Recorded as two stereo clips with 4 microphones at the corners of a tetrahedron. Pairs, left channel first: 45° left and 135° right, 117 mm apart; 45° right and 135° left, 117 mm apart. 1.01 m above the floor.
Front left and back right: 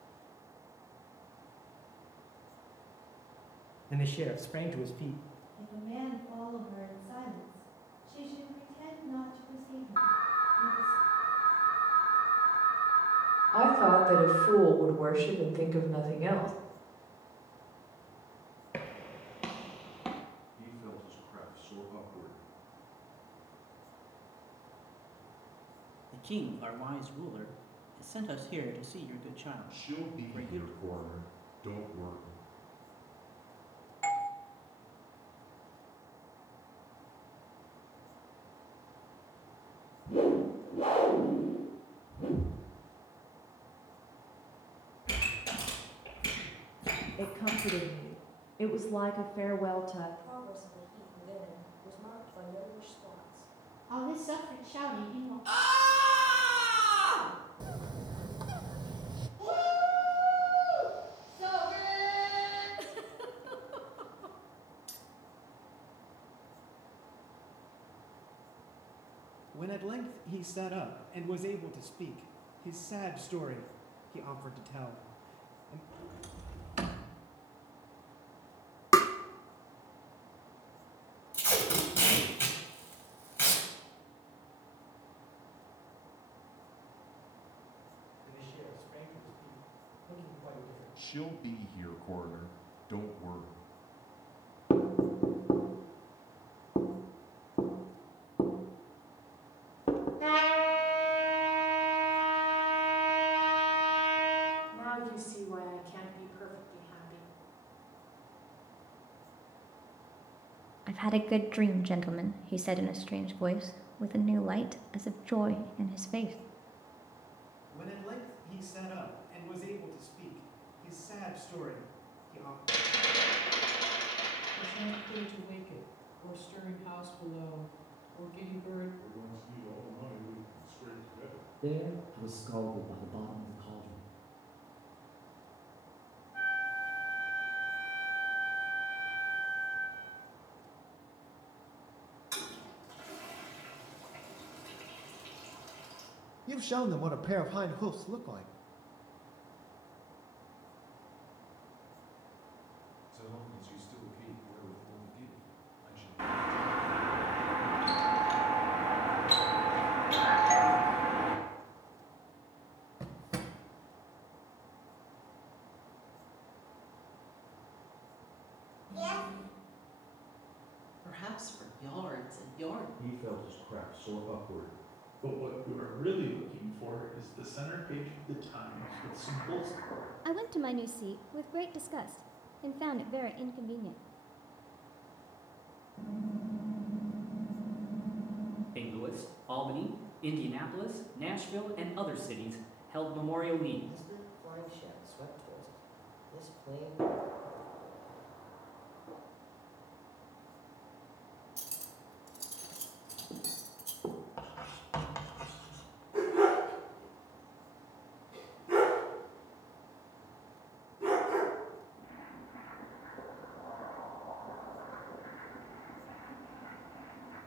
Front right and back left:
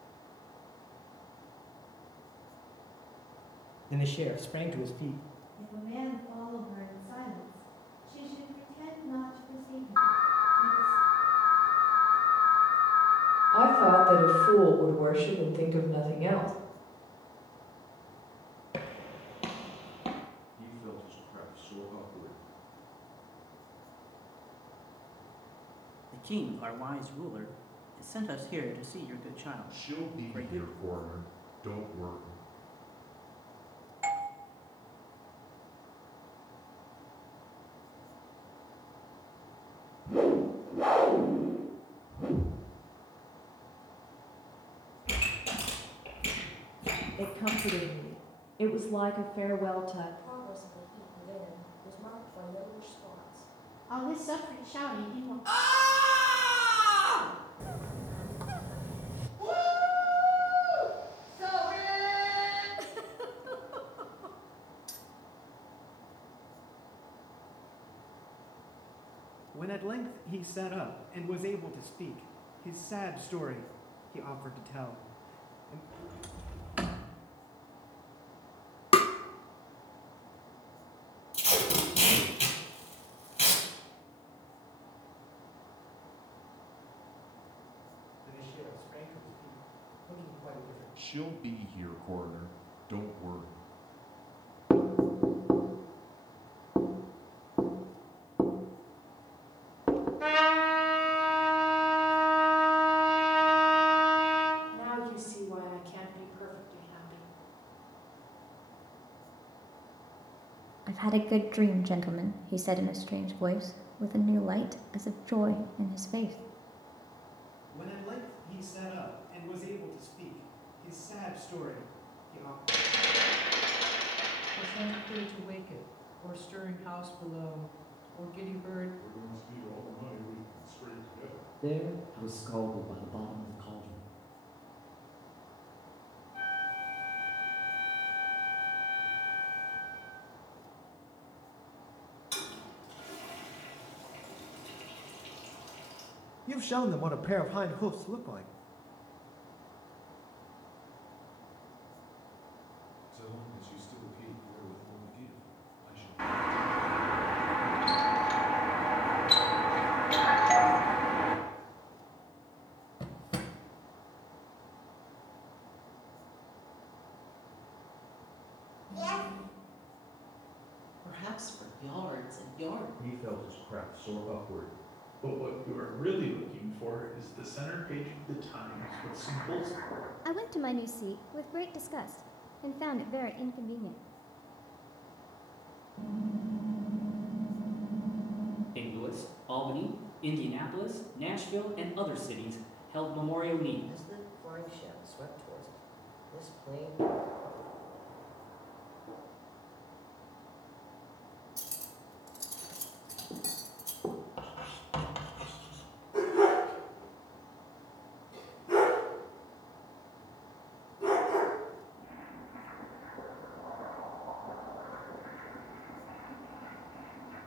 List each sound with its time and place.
3.9 s a man speaking: 35° right, 1.3 m; by 5.2 s 15° left, 1.1 m
5.5 s a woman speaking: 95° right, 5.5 m
10.0 s an alarm: 10° left, 1.3 m
13.5 s a woman speaking: 75° right, 3.5 m
18.7 s footsteps: 25° right, 1.4 m; by 20.2 s 45° right, 2 m
20.6 s a man speaking: 70° right, 6.5 m
26.1 s a man speaking: 155° right, 1.2 m
29.7 s a man speaking: 165° right, 2.5 m
34.0 s a doorbell: 95° left, 0.6 m
40.1 s a whoosh: 40° left, 1.8 m
45.0 s a pop: 10° right, 4.5 m
47.2 s a woman speaking: 10° right, 1.0 m
50.2 s a woman speaking: 95° right, 3 m
53.9 s a woman speaking: 115° right, 1.6 m
55.5 s a scream: 110° right, 3 m
57.6 s a bird: 165° right, 0.6 m
59.4 s a shout: 155° right, 3.5 m
62.8 s a giggle: 165° right, 1.1 m
64.9 s keys jangling: 15° left, 0.9 m
69.5 s a man speaking: 120° right, 0.9 m
75.9 s a sliding door: 150° right, 1.4 m
78.9 s tapping: 15° right, 0.6 m
81.3 s tape being pulled: 25° right, 2 m
88.2 s a man speaking: 110° right, 7 m
91.0 s a man speaking: 95° left, 0.9 m
94.7 s knocking: 45° left, 1.0 m
100.2 s a trumpet: 45° left, 3.5 m
104.7 s a woman speaking: 25° right, 3.5 m
110.9 s a woman speaking: 150° left, 0.7 m
117.7 s a man speaking: 45° right, 5.5 m
122.7 s a rattle: 5° right, 3 m
124.6 s a woman speaking: 40° left, 3 m
129.0 s a man speaking: 100° right, 3 m
131.6 s a man speaking: 120° right, 1.5 m
136.3 s a flute: 30° right, 7 m
142.3 s a toilet flushing: 70° right, 2.5 m
146.5 s a man speaking: 105° right, 0.8 m
153.1 s a man speaking: 70° right, 4.5 m
156.2 s a doorbell: 125° right, 2.5 m
160.5 s a doorbell: 145° right, 0.6 m
163.0 s a drawer: 85° right, 1.2 m
168.9 s a child speaking: 100° right, 3.5 m
171.0 s a woman speaking: 35° right, 4 m
173.0 s a man speaking: 160° right, 3.5 m
175.2 s a man speaking: 130° right, 3.5 m
178.7 s boiling: 5° left, 2 m
180.2 s a woman speaking: 95° right, 0.5 m
186.0 s typing on a keyboard: 30° right, 1.6 m
188.8 s a man speaking: 65° right, 2.5 m
193.9 s a man speaking: 140° right, 3 m
197.0 s a gunshot: 45° right, 6 m
201.6 s cutlery clinking: 165° right, 1.5 m
204.4 s writing: 20° right, 1.2 m
206.1 s a dog barking: 95° right, 4.5 m
212.0 s boiling: 5° right, 4.5 m